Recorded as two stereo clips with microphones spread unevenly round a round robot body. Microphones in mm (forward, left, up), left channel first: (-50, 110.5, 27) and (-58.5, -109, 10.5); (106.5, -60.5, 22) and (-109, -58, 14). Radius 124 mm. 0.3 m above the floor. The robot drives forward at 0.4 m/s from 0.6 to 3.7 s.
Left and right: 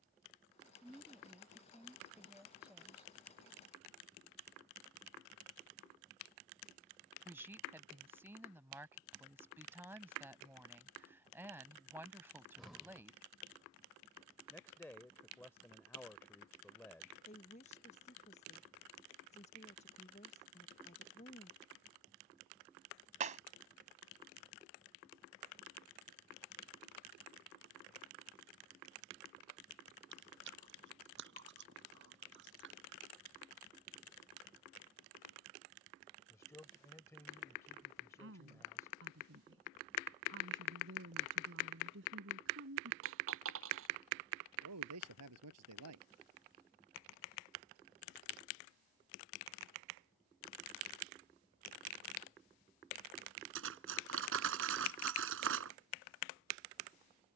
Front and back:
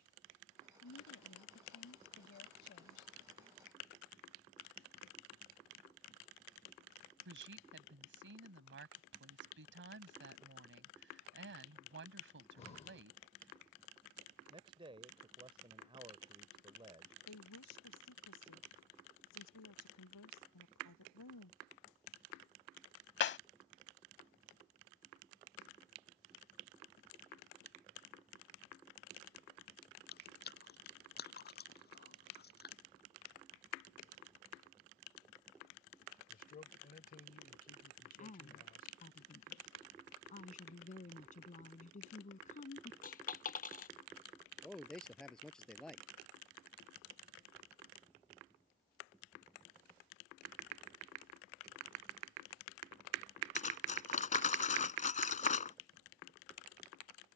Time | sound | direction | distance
0.8 | a woman speaking | 10° right | ?
7.2 | a woman speaking | 170° right | ?
12.3 | breathing | 10° right | ?
14.5 | a man speaking | 165° left | ?
17.3 | a woman speaking | 20° left | ?
23.2 | breaking glass | 35° right | ?
30.1 | chewing | 45° right | ?
36.3 | a man speaking | 10° left | ?
38.2 | a woman speaking | 55° right | ?
43.0 | a dropped coin | 50° right | ?
44.6 | a man speaking | 85° right | ?
53.5 | cutlery clinking | 55° right | ?